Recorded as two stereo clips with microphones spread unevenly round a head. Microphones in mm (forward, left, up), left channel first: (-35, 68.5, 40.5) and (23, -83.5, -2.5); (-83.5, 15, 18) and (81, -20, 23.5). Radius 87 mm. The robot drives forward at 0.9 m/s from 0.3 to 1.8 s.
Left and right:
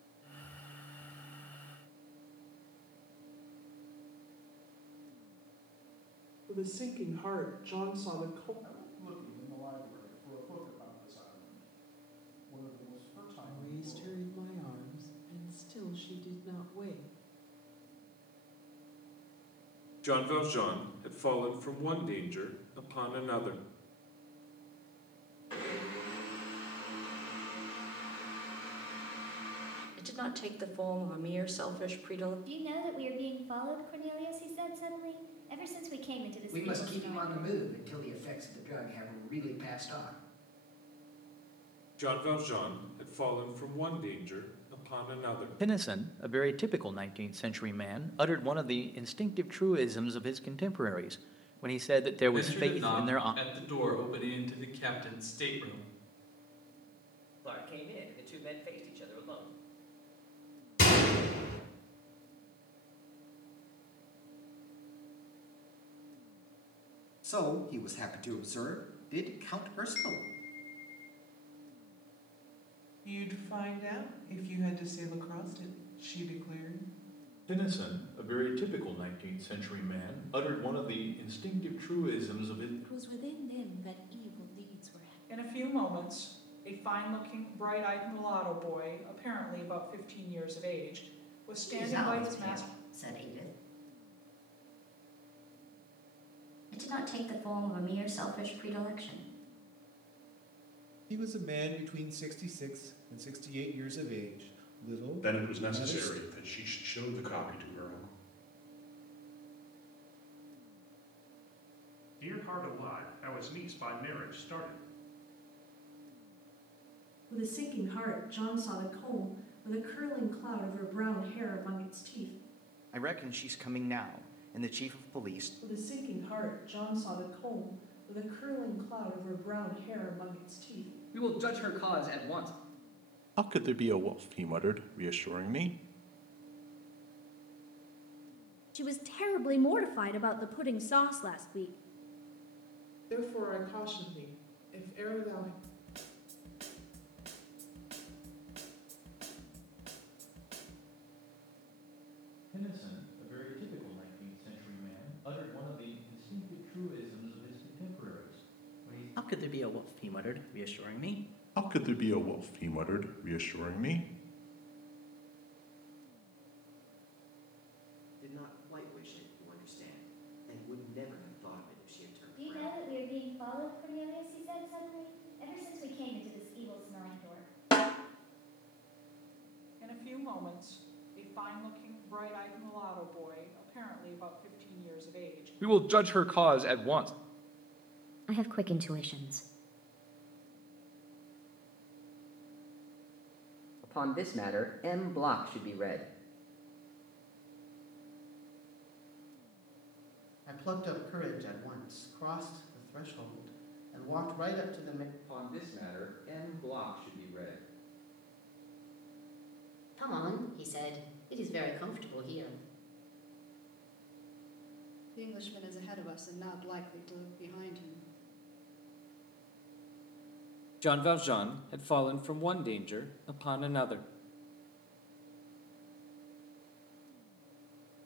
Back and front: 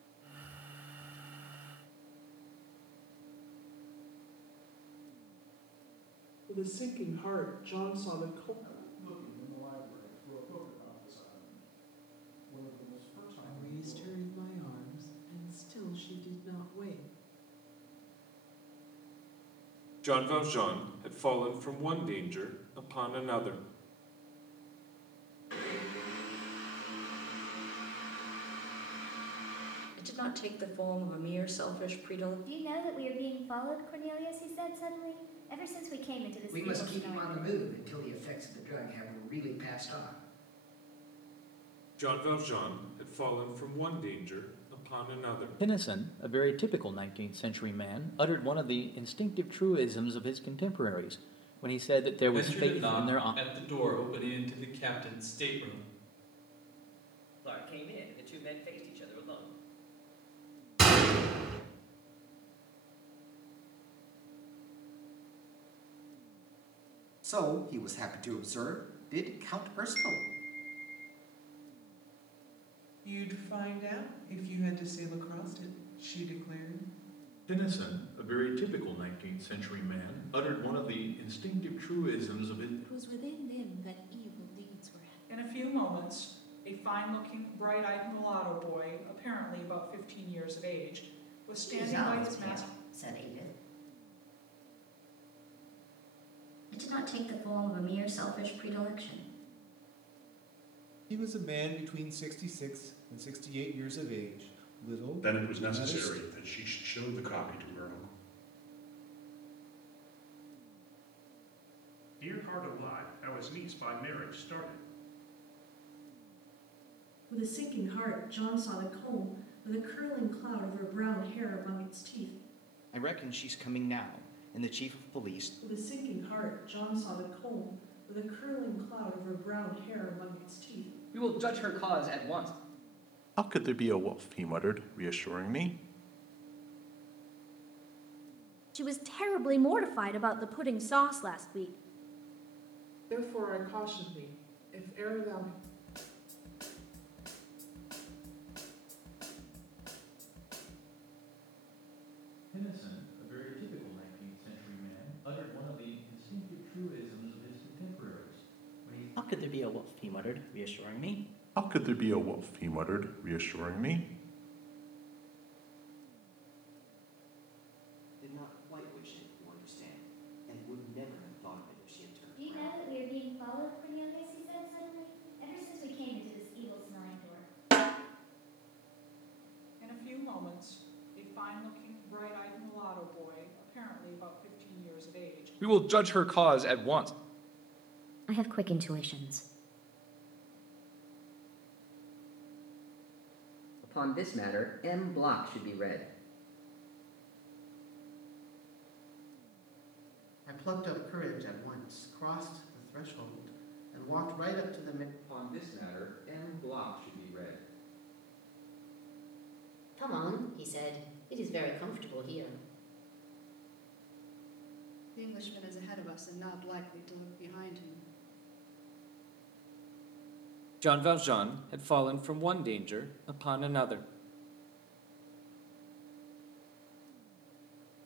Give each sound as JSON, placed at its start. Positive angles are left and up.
{"t": 6.5, "sound": "a woman speaking", "azimuth_deg": -145, "distance_m": 2.0}
{"t": 8.6, "sound": "a man speaking", "azimuth_deg": -175, "distance_m": 5.0}
{"t": 13.4, "sound": "a woman speaking", "azimuth_deg": 175, "distance_m": 2.5}
{"t": 20.0, "sound": "a man speaking", "azimuth_deg": 80, "distance_m": 2.0}
{"t": 25.5, "sound": "a blender", "azimuth_deg": 170, "distance_m": 4.5}
{"t": 30.0, "sound": "a woman speaking", "azimuth_deg": -160, "distance_m": 2.5}
{"t": 32.5, "sound": "a woman speaking", "azimuth_deg": -115, "distance_m": 1.9}
{"t": 36.5, "sound": "a man speaking", "azimuth_deg": 170, "distance_m": 8.5}
{"t": 42.0, "sound": "a man speaking", "azimuth_deg": 145, "distance_m": 2.5}
{"t": 45.6, "sound": "a man speaking", "azimuth_deg": -145, "distance_m": 0.6}
{"t": 52.3, "sound": "a man speaking", "azimuth_deg": 120, "distance_m": 3.5}
{"t": 57.4, "sound": "a man speaking", "azimuth_deg": -175, "distance_m": 3.0}
{"t": 60.8, "sound": "a gunshot", "azimuth_deg": 75, "distance_m": 2.5}
{"t": 67.2, "sound": "a man speaking", "azimuth_deg": 60, "distance_m": 1.9}
{"t": 70.0, "sound": "a chime", "azimuth_deg": 80, "distance_m": 1.0}
{"t": 73.0, "sound": "a woman speaking", "azimuth_deg": 140, "distance_m": 5.0}
{"t": 77.5, "sound": "a man speaking", "azimuth_deg": 175, "distance_m": 3.5}
{"t": 82.8, "sound": "a woman speaking", "azimuth_deg": 135, "distance_m": 2.5}
{"t": 85.3, "sound": "a woman speaking", "azimuth_deg": 180, "distance_m": 5.5}
{"t": 91.7, "sound": "a woman speaking", "azimuth_deg": 125, "distance_m": 3.5}
{"t": 96.7, "sound": "a woman speaking", "azimuth_deg": -175, "distance_m": 6.5}
{"t": 101.1, "sound": "a man speaking", "azimuth_deg": -60, "distance_m": 1.3}
{"t": 105.2, "sound": "a man speaking", "azimuth_deg": 145, "distance_m": 4.0}
{"t": 112.2, "sound": "a man speaking", "azimuth_deg": 145, "distance_m": 5.0}
{"t": 117.3, "sound": "a woman speaking", "azimuth_deg": -175, "distance_m": 6.0}
{"t": 122.9, "sound": "a man speaking", "azimuth_deg": -140, "distance_m": 1.0}
{"t": 125.6, "sound": "a woman speaking", "azimuth_deg": 160, "distance_m": 3.5}
{"t": 131.1, "sound": "a man speaking", "azimuth_deg": 85, "distance_m": 1.6}
{"t": 133.4, "sound": "a man speaking", "azimuth_deg": -105, "distance_m": 0.6}
{"t": 138.8, "sound": "a woman speaking", "azimuth_deg": 85, "distance_m": 0.6}
{"t": 143.1, "sound": "a woman speaking", "azimuth_deg": 65, "distance_m": 2.5}
{"t": 145.6, "sound": "a snare drum", "azimuth_deg": -125, "distance_m": 1.9}
{"t": 152.5, "sound": "a man speaking", "azimuth_deg": 160, "distance_m": 4.0}
{"t": 159.2, "sound": "a man speaking", "azimuth_deg": 135, "distance_m": 0.9}
{"t": 161.6, "sound": "a man speaking", "azimuth_deg": 65, "distance_m": 0.9}
{"t": 168.2, "sound": "a man speaking", "azimuth_deg": 125, "distance_m": 2.5}
{"t": 172.4, "sound": "a woman speaking", "azimuth_deg": -175, "distance_m": 4.5}
{"t": 177.7, "sound": "a snare drum", "azimuth_deg": 40, "distance_m": 1.3}
{"t": 179.8, "sound": "a woman speaking", "azimuth_deg": -165, "distance_m": 2.5}
{"t": 185.6, "sound": "a man speaking", "azimuth_deg": -105, "distance_m": 0.6}
{"t": 188.3, "sound": "a woman speaking", "azimuth_deg": -85, "distance_m": 0.5}
{"t": 193.8, "sound": "a man speaking", "azimuth_deg": -170, "distance_m": 1.0}
{"t": 200.5, "sound": "a man speaking", "azimuth_deg": 150, "distance_m": 4.0}
{"t": 205.2, "sound": "a man speaking", "azimuth_deg": 155, "distance_m": 3.0}
{"t": 210.0, "sound": "a woman speaking", "azimuth_deg": 120, "distance_m": 2.5}
{"t": 215.2, "sound": "a woman speaking", "azimuth_deg": 175, "distance_m": 2.0}
{"t": 220.8, "sound": "a man speaking", "azimuth_deg": 45, "distance_m": 0.7}